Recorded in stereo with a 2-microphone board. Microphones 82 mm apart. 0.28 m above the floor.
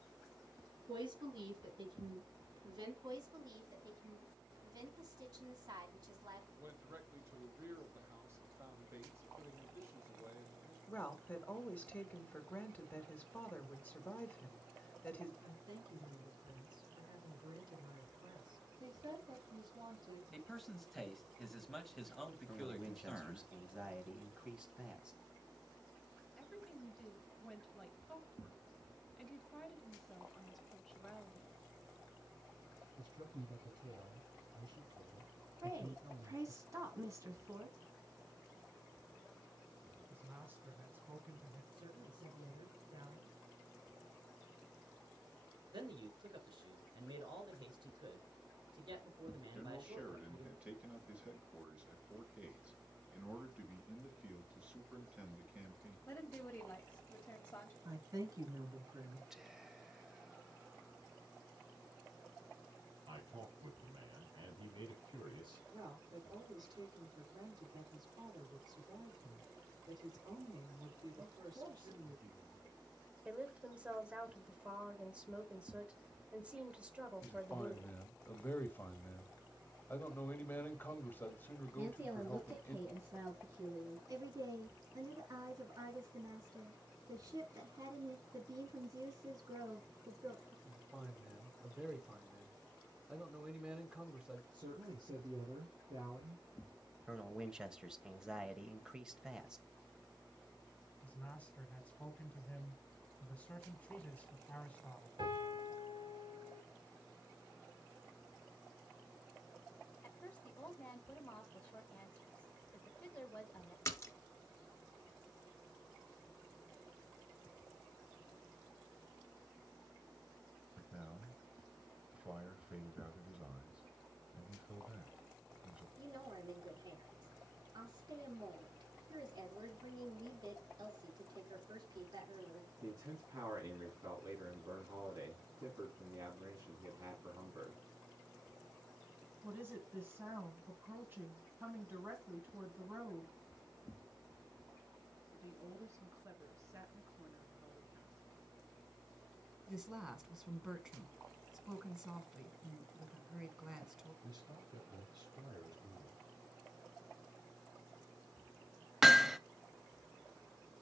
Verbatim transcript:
Boys believe that they can vent. Boys believe that they can vent the stitch in the side, which is left. Went directly to the rear of the house and found Bates putting the dishes away. Ralph had always taken for granted that his father would survive him, that his and thanking you, Prince, for having granted my request. They said that he's wanted. A person's taste is as much his own peculiar concerns. Anxiety increased fast. Everything he did went like clockwork, and he prided himself on his punctuality. It struck me that before I should say, pray, pray stop, Mister Fort. His master had spoken to Hector and said later that. Then the youth took up the shoe and made all the haste he could to get before the man. General Sheridan had taken up his headquarters at Fort Hays in order to be in the field to superintend the campaign. Let him do what he likes, returned Sancho. I thank you, noble friend. I talked with the man, and he made it curious. Ralph had always taken for granted that his father would survive him, that his own name would be the first to be revealed. They lift themselves out of the fog and smoke and soot, and seem to struggle He's toward the blue. He's a fine man, a very fine man. I don't know any man in Congress I'd sooner go Nancy to for Ellen help. Nancy Ellen looked at Kate and smiled peculiarly. Every day, under the eyes of Argus the Master, the ship that had in it the beam from Zeus's grove is built. He's a fine man, a very fine man. I don't know any man in Congress I'd... Certainly, said the other, bowing. Colonel Winchester's anxiety increased fast. His master had spoken to him of a certain treatise of Aristotle. At first, the old man put him off with short answers, but the fiddler was a mess. But now, the fire faded out of his eyes, and he fell back. He was a... You know I'm in good hands. I'll stay a moment. Here is Edward bringing wee bit Elsie to take her first peep at her room. The intense power Amory felt later in Burn Holiday differed from the admiration he had had for Humbird. What is it, this sound, approaching, coming directly toward the road? The oldest and cleverest sat in a corner and held a council. This last was from Bertram, spoken softly and with a hurried glance toward... He stopped at the squire's door.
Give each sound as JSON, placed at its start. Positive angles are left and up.
{"t": 0.9, "sound": "a woman speaking", "side_deg": -70, "distance_m": 4.0}
{"t": 3.0, "sound": "a woman speaking", "side_deg": -55, "distance_m": 2.5}
{"t": 6.5, "sound": "a man speaking", "side_deg": -35, "distance_m": 1.5}
{"t": 10.9, "sound": "a woman speaking", "side_deg": 20, "distance_m": 1.2}
{"t": 15.4, "sound": "a woman speaking", "side_deg": -70, "distance_m": 3.0}
{"t": 18.8, "sound": "a woman speaking", "side_deg": -60, "distance_m": 5.5}
{"t": 20.3, "sound": "a man speaking", "side_deg": 0, "distance_m": 1.8}
{"t": 22.5, "sound": "a man speaking", "side_deg": -15, "distance_m": 2.0}
{"t": 26.4, "sound": "a woman speaking", "side_deg": 5, "distance_m": 1.8}
{"t": 33.0, "sound": "a man speaking", "side_deg": -65, "distance_m": 3.5}
{"t": 35.6, "sound": "a woman speaking", "side_deg": -40, "distance_m": 3.0}
{"t": 40.1, "sound": "a man speaking", "side_deg": -25, "distance_m": 2.0}
{"t": 41.7, "sound": "a man speaking", "side_deg": -75, "distance_m": 5.0}
{"t": 45.7, "sound": "a man speaking", "side_deg": -75, "distance_m": 3.5}
{"t": 49.5, "sound": "a man speaking", "side_deg": -15, "distance_m": 2.5}
{"t": 56.1, "sound": "a woman speaking", "side_deg": 20, "distance_m": 1.7}
{"t": 57.9, "sound": "a woman speaking", "side_deg": -50, "distance_m": 3.5}
{"t": 59.3, "sound": "whispering", "side_deg": -5, "distance_m": 1.1}
{"t": 63.1, "sound": "a man speaking", "side_deg": -80, "distance_m": 5.0}
{"t": 65.7, "sound": "a woman speaking", "side_deg": -60, "distance_m": 5.0}
{"t": 71.2, "sound": "a man speaking", "side_deg": -65, "distance_m": 3.0}
{"t": 73.2, "sound": "a woman speaking", "side_deg": -20, "distance_m": 1.2}
{"t": 77.2, "sound": "a man speaking", "side_deg": 25, "distance_m": 1.3}
{"t": 81.8, "sound": "a woman speaking", "side_deg": -35, "distance_m": 1.8}
{"t": 84.1, "sound": "a woman speaking", "side_deg": -50, "distance_m": 3.5}
{"t": 90.7, "sound": "a man speaking", "side_deg": -10, "distance_m": 1.2}
{"t": 94.5, "sound": "a man speaking", "side_deg": -75, "distance_m": 4.5}
{"t": 97.1, "sound": "a man speaking", "side_deg": -10, "distance_m": 1.2}
{"t": 101.0, "sound": "a man speaking", "side_deg": 20, "distance_m": 2.0}
{"t": 105.2, "sound": "a piano", "side_deg": -80, "distance_m": 3.0}
{"t": 110.0, "sound": "a woman speaking", "side_deg": 20, "distance_m": 1.2}
{"t": 113.8, "sound": "a splash", "side_deg": 40, "distance_m": 0.9}
{"t": 120.8, "sound": "a man speaking", "side_deg": -15, "distance_m": 1.1}
{"t": 126.0, "sound": "a woman speaking", "side_deg": -65, "distance_m": 3.5}
{"t": 132.8, "sound": "a man speaking", "side_deg": -50, "distance_m": 3.0}
{"t": 139.4, "sound": "a woman speaking", "side_deg": -25, "distance_m": 2.5}
{"t": 145.3, "sound": "a woman speaking", "side_deg": -40, "distance_m": 3.0}
{"t": 149.7, "sound": "a woman speaking", "side_deg": -10, "distance_m": 1.3}
{"t": 154.2, "sound": "a man speaking", "side_deg": -60, "distance_m": 6.5}
{"t": 159.0, "sound": "hammering", "side_deg": -5, "distance_m": 0.5}